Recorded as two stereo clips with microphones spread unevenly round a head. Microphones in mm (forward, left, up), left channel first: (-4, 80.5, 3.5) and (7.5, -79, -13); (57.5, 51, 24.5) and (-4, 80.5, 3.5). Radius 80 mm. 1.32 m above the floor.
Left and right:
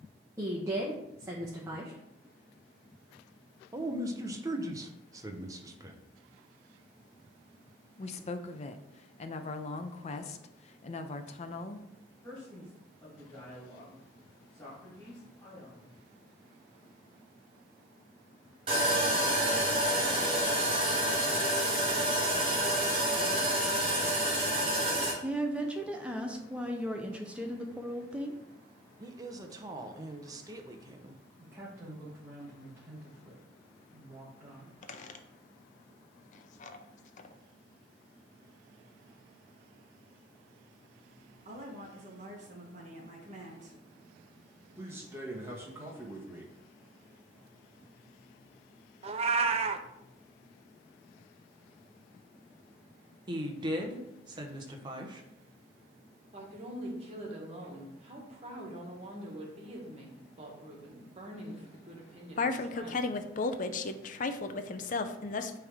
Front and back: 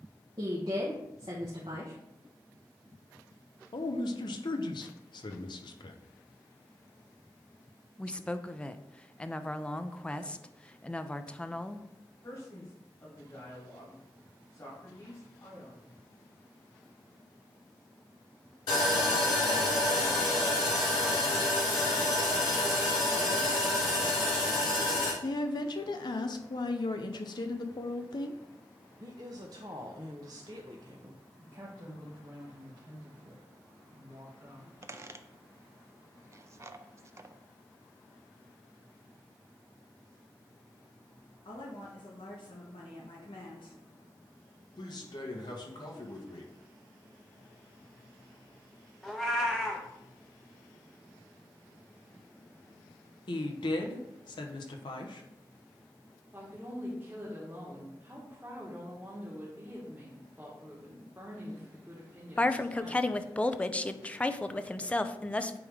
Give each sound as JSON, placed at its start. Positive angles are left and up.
{"t": 0.4, "sound": "a woman speaking", "azimuth_deg": -160, "distance_m": 1.1}
{"t": 3.7, "sound": "a man speaking", "azimuth_deg": -15, "distance_m": 0.8}
{"t": 8.0, "sound": "a woman speaking", "azimuth_deg": 45, "distance_m": 0.6}
{"t": 12.2, "sound": "a man speaking", "azimuth_deg": 20, "distance_m": 3.5}
{"t": 18.7, "sound": "sawing", "azimuth_deg": -30, "distance_m": 2.5}
{"t": 25.2, "sound": "a woman speaking", "azimuth_deg": -5, "distance_m": 0.6}
{"t": 29.0, "sound": "a woman speaking", "azimuth_deg": -155, "distance_m": 0.7}
{"t": 31.4, "sound": "a woman speaking", "azimuth_deg": -160, "distance_m": 1.4}
{"t": 34.8, "sound": "a squeak", "azimuth_deg": 105, "distance_m": 0.5}
{"t": 41.5, "sound": "a woman speaking", "azimuth_deg": -35, "distance_m": 1.2}
{"t": 44.8, "sound": "a man speaking", "azimuth_deg": -10, "distance_m": 1.7}
{"t": 49.0, "sound": "a cat meowing", "azimuth_deg": -75, "distance_m": 0.5}
{"t": 53.3, "sound": "a woman speaking", "azimuth_deg": -25, "distance_m": 1.0}
{"t": 56.3, "sound": "a woman speaking", "azimuth_deg": -135, "distance_m": 1.6}
{"t": 62.4, "sound": "a woman speaking", "azimuth_deg": 50, "distance_m": 0.6}